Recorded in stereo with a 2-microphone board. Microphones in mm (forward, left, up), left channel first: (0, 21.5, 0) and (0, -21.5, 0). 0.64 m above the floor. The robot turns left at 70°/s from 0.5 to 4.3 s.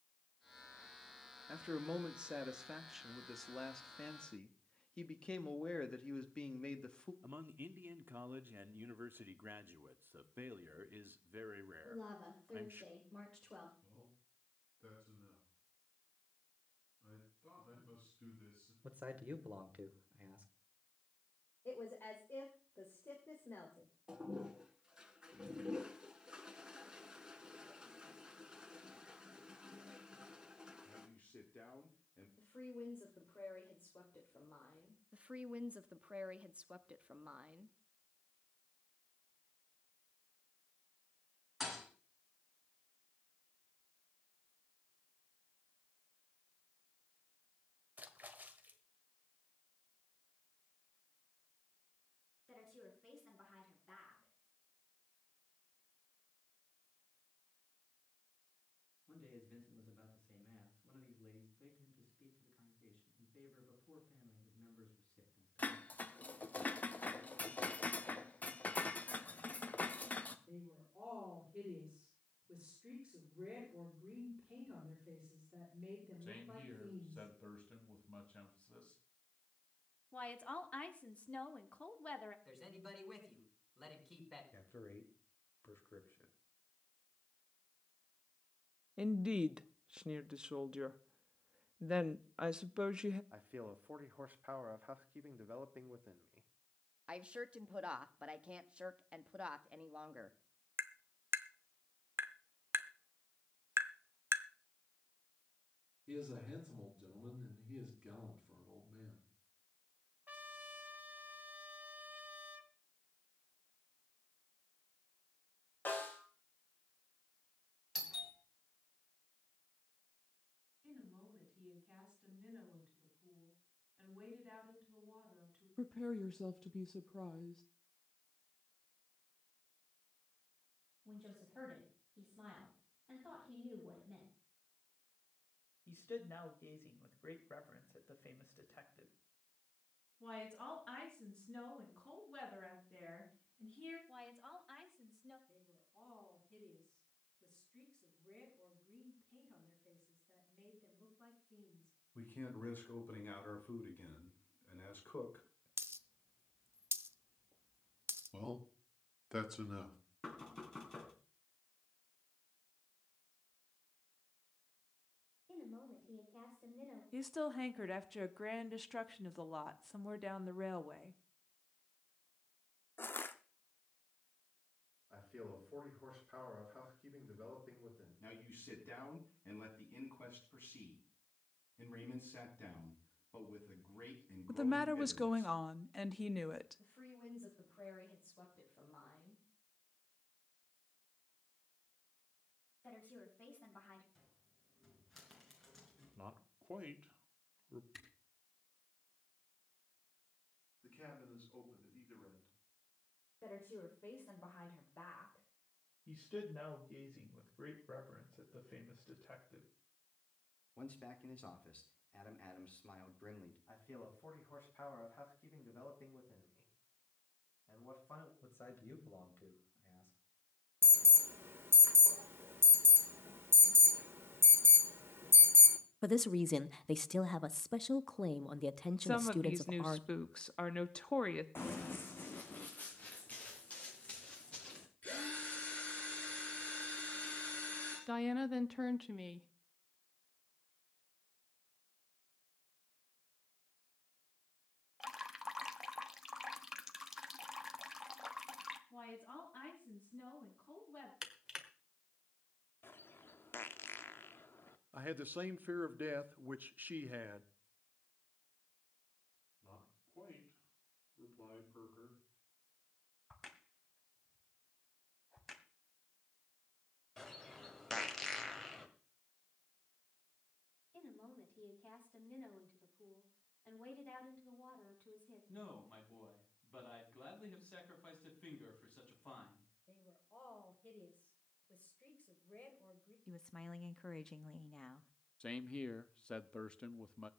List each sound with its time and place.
1.5 s a man speaking: 20° right (ahead or behind), 1.1 m; by 7.1 s 25° left (ahead or behind), 1.1 m
7.2 s a man speaking: 60° right (ahead or behind), 1.0 m
11.8 s a woman speaking: 10° left (ahead or behind), 3 m
13.8 s a man speaking: 30° left (ahead or behind), 7 m
18.8 s a man speaking: 40° right (ahead or behind), 1.8 m
21.6 s a woman speaking: 70° left (ahead or behind), 2.5 m
24.1 s a toilet flushing: 20° right (ahead or behind), 1.6 m
30.9 s a man speaking: 45° left (ahead or behind), 2 m
32.4 s a woman speaking: 60° left (ahead or behind), 2 m
35.1 s a woman speaking: 30° right (ahead or behind), 0.6 m
41.6 s a thud: 5° right (ahead or behind), 3.5 m
48.0 s a splash: 45° right (ahead or behind), 1.2 m
52.5 s a woman speaking: centre (ahead or behind), 8 m
59.1 s a man speaking: 25° left (ahead or behind), 6.5 m
65.6 s dishes clattering: 45° left (ahead or behind), 1.0 m
70.5 s a woman speaking: 15° right (ahead or behind), 8 m
76.2 s a man speaking: 30° left (ahead or behind), 4 m
80.1 s a woman speaking: 35° left (ahead or behind), 1.5 m
82.5 s a man speaking: 5° left (ahead or behind), 6 m
84.5 s a man speaking: 70° left (ahead or behind), 2.5 m
89.0 s a woman speaking: 20° right (ahead or behind), 0.6 m
93.3 s a man speaking: 45° right (ahead or behind), 1.0 m
97.1 s a woman speaking: 30° right (ahead or behind), 0.9 m
100.8 s tapping: 80° right, 0.7 m
106.1 s a man speaking: 15° right (ahead or behind), 7.5 m
110.3 s a trumpet: 45° right (ahead or behind), 1.1 m
115.8 s a snare drum: 50° left (ahead or behind), 4 m
118.0 s a doorbell: 5° right (ahead or behind), 2.5 m
120.8 s a woman speaking: 20° right (ahead or behind), 9.5 m
125.8 s a woman speaking: 10° left (ahead or behind), 0.7 m
131.1 s a woman speaking: 5° right (ahead or behind), 5 m
135.9 s a man speaking: 80° left, 2.5 m
140.2 s a woman speaking: 25° left (ahead or behind), 7 m
144.1 s a woman speaking: 5° left (ahead or behind), 4 m
145.5 s a woman speaking: 20° left (ahead or behind), 7 m
152.2 s a man speaking: 55° left (ahead or behind), 2.5 m
155.8 s a dropped coin: 85° right, 0.6 m
158.3 s a man speaking: 10° right (ahead or behind), 1.5 m
160.2 s knocking: 20° left (ahead or behind), 4 m
165.5 s a woman speaking: 10° left (ahead or behind), 3.5 m
167.1 s a woman speaking: centre (ahead or behind), 0.9 m
173.0 s crushing: 60° left (ahead or behind), 0.9 m
175.1 s a man speaking: 5° right (ahead or behind), 8.5 m
178.2 s a man speaking: 70° left (ahead or behind), 5.5 m
184.5 s a woman speaking: centre (ahead or behind), 0.6 m
186.8 s a woman speaking: 65° left (ahead or behind), 4 m
192.8 s a woman speaking: 50° left (ahead or behind), 5 m
194.2 s a cupboard door: 5° left (ahead or behind), 5 m
196.2 s a man speaking: 35° right (ahead or behind), 1.1 m
197.9 s a camera shutter: centre (ahead or behind), 6.5 m
200.8 s a man speaking: 35° left (ahead or behind), 7.5 m
203.4 s a woman speaking: 70° left (ahead or behind), 3 m
206.1 s a man speaking: 35° left (ahead or behind), 3 m
210.8 s a man speaking: 35° left (ahead or behind), 2 m
213.7 s a man speaking: 75° left (ahead or behind), 5 m
218.4 s a man speaking: 75° left (ahead or behind), 4 m
220.8 s an alarm: 75° right (ahead or behind), 1.4 m
226.0 s a woman speaking: 10° left (ahead or behind), 0.5 m
229.0 s a woman speaking: 25° left (ahead or behind), 0.7 m
231.6 s running footsteps: 75° left (ahead or behind), 2 m; by 234.8 s 25° left (ahead or behind), 5.5 m
235.0 s a drill: 35° left (ahead or behind), 8 m
238.1 s a woman speaking: 5° right (ahead or behind), 0.6 m
245.0 s dripping: 10° right (ahead or behind), 1.0 m
248.9 s a woman speaking: 50° left (ahead or behind), 6 m
251.2 s crushing: 15° right (ahead or behind), 1.4 m
252.8 s a bird: 65° left (ahead or behind), 0.6 m
254.9 s a man speaking: 50° right (ahead or behind), 0.8 m
259.6 s a man speaking: 80° left, 6 m
263.3 s a crack: 5° left (ahead or behind), 1.5 m
267.2 s a bird: 10° left (ahead or behind), 2 m
270.9 s a woman speaking: 45° left (ahead or behind), 5.5 m
275.5 s a man speaking: 35° left (ahead or behind), 5 m
279.9 s a woman speaking: 40° left (ahead or behind), 3.5 m
283.3 s a woman speaking: 15° left (ahead or behind), 0.7 m
285.4 s a man speaking: 25° left (ahead or behind), 0.6 m